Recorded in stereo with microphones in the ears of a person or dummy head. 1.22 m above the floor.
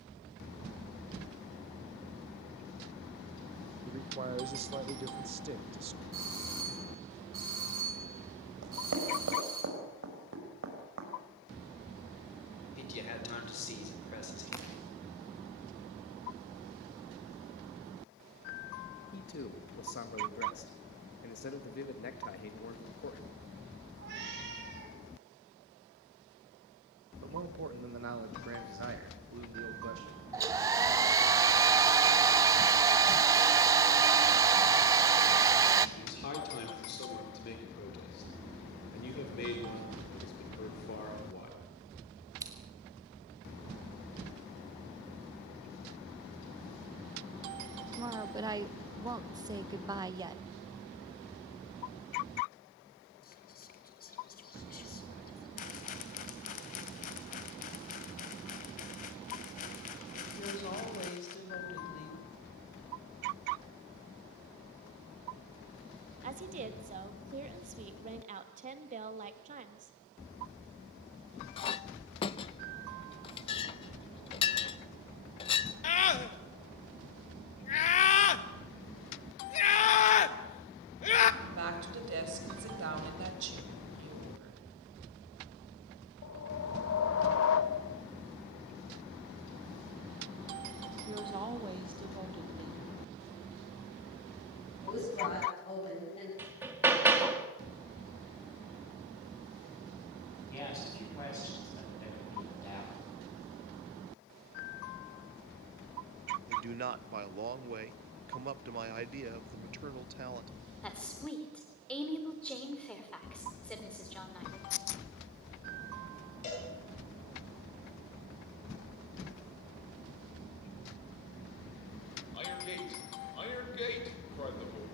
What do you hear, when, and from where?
3.9 s a man speaking: 30° right (ahead or behind), 0.5 m
6.1 s a doorbell: 20° right (ahead or behind), 9.5 m
8.6 s knocking: 65° right (ahead or behind), 5 m
12.8 s a man speaking: 40° left (ahead or behind), 5 m
14.5 s breaking glass: 15° left (ahead or behind), 2.5 m
19.1 s a man speaking: 55° left (ahead or behind), 1.3 m
24.0 s a cat meowing: 55° right (ahead or behind), 5.5 m
27.2 s a man speaking: 70° right (ahead or behind), 1.5 m
30.3 s a hair dryer: 20° right (ahead or behind), 0.8 m
36.0 s a man speaking: 60° left (ahead or behind), 3 m
42.4 s scissors: 15° right (ahead or behind), 2.0 m
47.9 s a woman speaking: 20° right (ahead or behind), 0.9 m
53.2 s whispering: 45° left (ahead or behind), 1.3 m
55.6 s a rattle: 40° left (ahead or behind), 1.6 m
60.4 s a woman speaking: 45° left (ahead or behind), 5 m
66.2 s a woman speaking: 35° right (ahead or behind), 1.7 m
71.6 s a clink: 30° left (ahead or behind), 0.7 m
75.8 s a scream: 40° left (ahead or behind), 1.7 m
81.4 s a woman speaking: 75° right (ahead or behind), 5.5 m
86.2 s a whoosh: 80° left, 0.9 m
91.0 s a woman speaking: 25° right (ahead or behind), 2 m
94.8 s a woman speaking: 35° left (ahead or behind), 9 m
96.4 s hammering: 10° right (ahead or behind), 2.5 m
100.5 s a man speaking: 20° left (ahead or behind), 9.5 m
106.5 s a man speaking: 45° right (ahead or behind), 0.6 m
110.8 s a woman speaking: 10° left (ahead or behind), 4 m
114.7 s tearing paper: 60° left (ahead or behind), 0.6 m
116.4 s a cowbell: 40° left (ahead or behind), 8 m
122.3 s a man speaking: 35° left (ahead or behind), 5 m